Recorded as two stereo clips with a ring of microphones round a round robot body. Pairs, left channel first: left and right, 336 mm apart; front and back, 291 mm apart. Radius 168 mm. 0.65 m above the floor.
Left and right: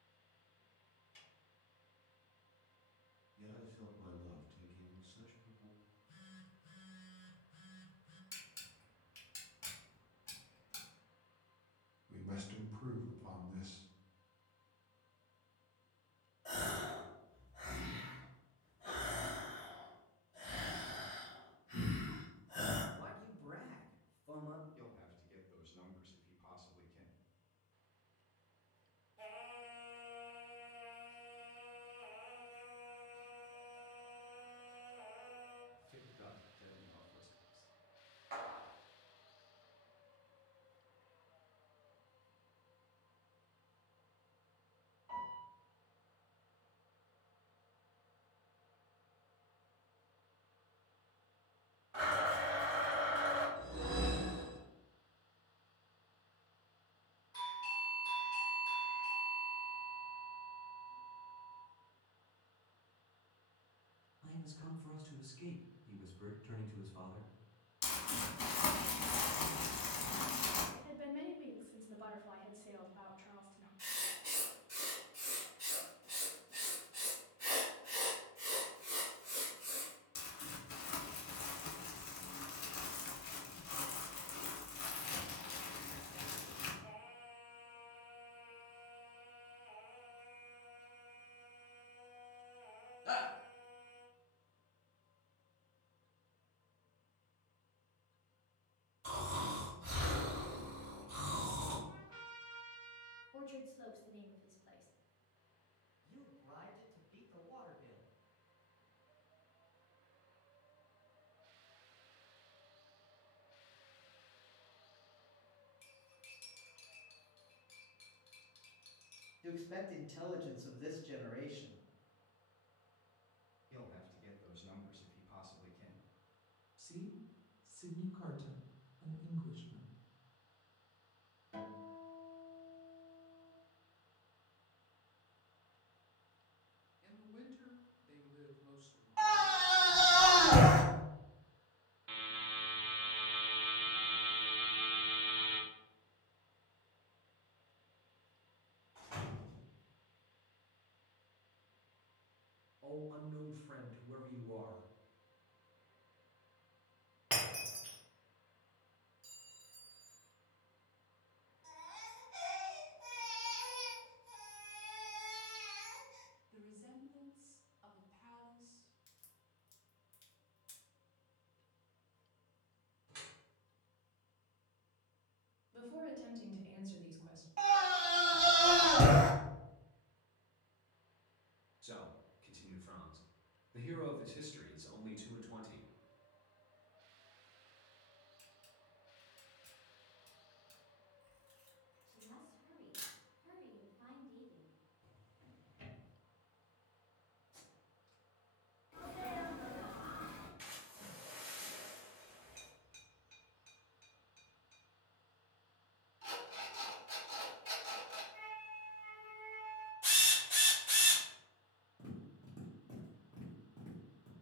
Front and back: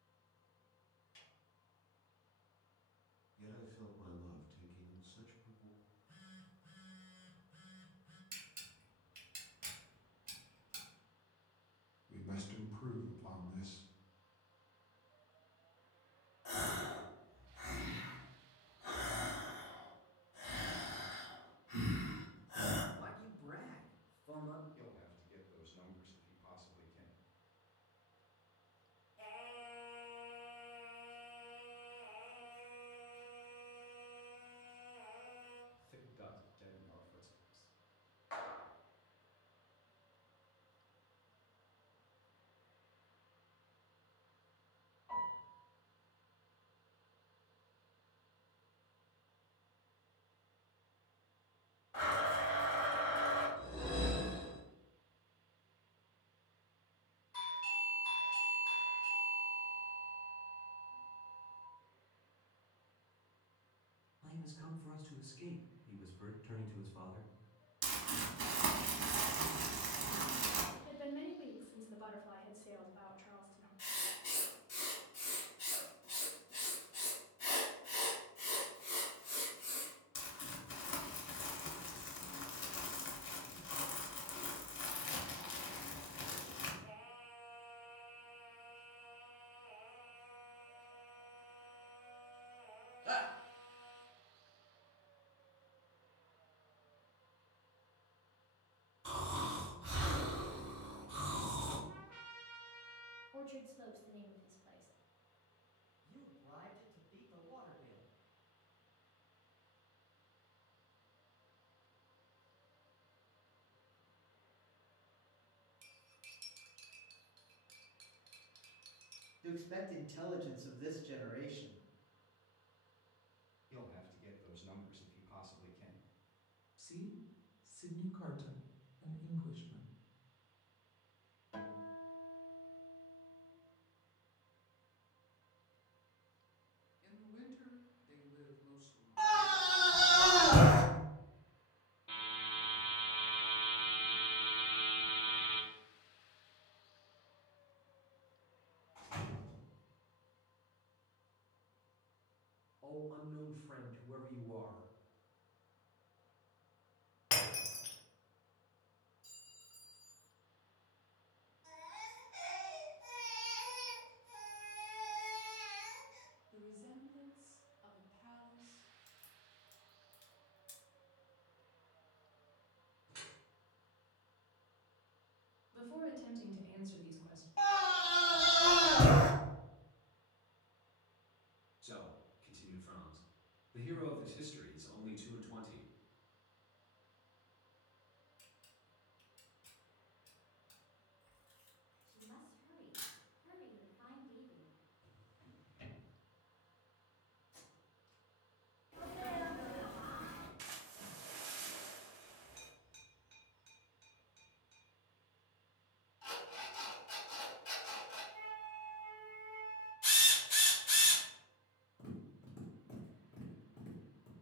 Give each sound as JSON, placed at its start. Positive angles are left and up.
{"t": 1.1, "sound": "a snare drum", "azimuth_deg": 25, "distance_m": 1.6}
{"t": 3.4, "sound": "a man speaking", "azimuth_deg": -20, "distance_m": 1.8}
{"t": 5.8, "sound": "a phone buzzing", "azimuth_deg": 85, "distance_m": 0.6}
{"t": 8.3, "sound": "a camera shutter", "azimuth_deg": 160, "distance_m": 0.9}
{"t": 12.1, "sound": "a man speaking", "azimuth_deg": -40, "distance_m": 0.7}
{"t": 16.4, "sound": "a gasp", "azimuth_deg": 20, "distance_m": 0.9}
{"t": 22.9, "sound": "a man speaking", "azimuth_deg": 30, "distance_m": 0.8}
{"t": 24.8, "sound": "a man speaking", "azimuth_deg": 0, "distance_m": 1.3}
{"t": 29.2, "sound": "singing", "azimuth_deg": -10, "distance_m": 1.6}
{"t": 35.7, "sound": "a man speaking", "azimuth_deg": 45, "distance_m": 0.9}
{"t": 38.3, "sound": "a clap", "azimuth_deg": -40, "distance_m": 0.5}
{"t": 45.1, "sound": "a piano", "azimuth_deg": -25, "distance_m": 1.6}
{"t": 51.9, "sound": "a blender", "azimuth_deg": -40, "distance_m": 1.3}
{"t": 53.6, "sound": "a whoosh", "azimuth_deg": -70, "distance_m": 0.9}
{"t": 57.3, "sound": "a doorbell", "azimuth_deg": 25, "distance_m": 1.3}
{"t": 64.2, "sound": "a man speaking", "azimuth_deg": 10, "distance_m": 1.6}
{"t": 67.8, "sound": "crumpling", "azimuth_deg": 135, "distance_m": 0.6}
{"t": 70.7, "sound": "a woman speaking", "azimuth_deg": -30, "distance_m": 0.8}
{"t": 73.8, "sound": "writing", "azimuth_deg": -10, "distance_m": 1.5}
{"t": 80.2, "sound": "crumpling", "azimuth_deg": 35, "distance_m": 0.5}
{"t": 86.8, "sound": "singing", "azimuth_deg": -25, "distance_m": 1.7}
{"t": 93.0, "sound": "a shout", "azimuth_deg": 135, "distance_m": 0.6}
{"t": 99.0, "sound": "snoring", "azimuth_deg": -105, "distance_m": 1.4}
{"t": 101.9, "sound": "a trumpet", "azimuth_deg": -15, "distance_m": 1.8}
{"t": 103.3, "sound": "a woman speaking", "azimuth_deg": 105, "distance_m": 0.8}
{"t": 106.0, "sound": "a man speaking", "azimuth_deg": -105, "distance_m": 1.8}
{"t": 115.8, "sound": "cutlery clinking", "azimuth_deg": 160, "distance_m": 0.5}
{"t": 119.4, "sound": "a man speaking", "azimuth_deg": -175, "distance_m": 1.2}
{"t": 123.7, "sound": "a man speaking", "azimuth_deg": -45, "distance_m": 1.4}
{"t": 126.8, "sound": "a woman speaking", "azimuth_deg": -20, "distance_m": 1.2}
{"t": 131.5, "sound": "a guitar", "azimuth_deg": -25, "distance_m": 1.6}
{"t": 137.0, "sound": "a woman speaking", "azimuth_deg": 0, "distance_m": 0.6}
{"t": 139.2, "sound": "a scream", "azimuth_deg": -90, "distance_m": 0.9}
{"t": 142.1, "sound": "a buzzer", "azimuth_deg": -65, "distance_m": 0.5}
{"t": 148.9, "sound": "a door slam", "azimuth_deg": -25, "distance_m": 1.4}
{"t": 152.8, "sound": "a man speaking", "azimuth_deg": -75, "distance_m": 0.5}
{"t": 157.3, "sound": "breaking glass", "azimuth_deg": -5, "distance_m": 0.5}
{"t": 159.2, "sound": "a clink", "azimuth_deg": -75, "distance_m": 0.8}
{"t": 161.6, "sound": "a baby crying", "azimuth_deg": -110, "distance_m": 1.4}
{"t": 166.5, "sound": "a woman speaking", "azimuth_deg": -110, "distance_m": 1.1}
{"t": 169.1, "sound": "a crack", "azimuth_deg": 45, "distance_m": 1.0}
{"t": 173.1, "sound": "dripping", "azimuth_deg": -125, "distance_m": 0.8}
{"t": 175.7, "sound": "a woman speaking", "azimuth_deg": -20, "distance_m": 1.7}
{"t": 177.6, "sound": "a scream", "azimuth_deg": -45, "distance_m": 0.5}
{"t": 181.8, "sound": "a man speaking", "azimuth_deg": -50, "distance_m": 1.0}
{"t": 188.4, "sound": "a camera shutter", "azimuth_deg": -40, "distance_m": 1.4}
{"t": 192.1, "sound": "a woman speaking", "azimuth_deg": -35, "distance_m": 1.6}
{"t": 195.0, "sound": "a drawer", "azimuth_deg": -20, "distance_m": 1.6}
{"t": 197.5, "sound": "tape being pulled", "azimuth_deg": -10, "distance_m": 1.4}
{"t": 198.9, "sound": "a sneeze", "azimuth_deg": 65, "distance_m": 0.9}
{"t": 200.6, "sound": "a splash", "azimuth_deg": -175, "distance_m": 0.5}
{"t": 202.2, "sound": "a clink", "azimuth_deg": -145, "distance_m": 0.7}
{"t": 206.2, "sound": "an alarm clock", "azimuth_deg": -25, "distance_m": 1.6}
{"t": 208.3, "sound": "a flute", "azimuth_deg": -60, "distance_m": 0.8}
{"t": 210.0, "sound": "a drill", "azimuth_deg": -5, "distance_m": 1.0}
{"t": 212.0, "sound": "tapping", "azimuth_deg": -20, "distance_m": 0.9}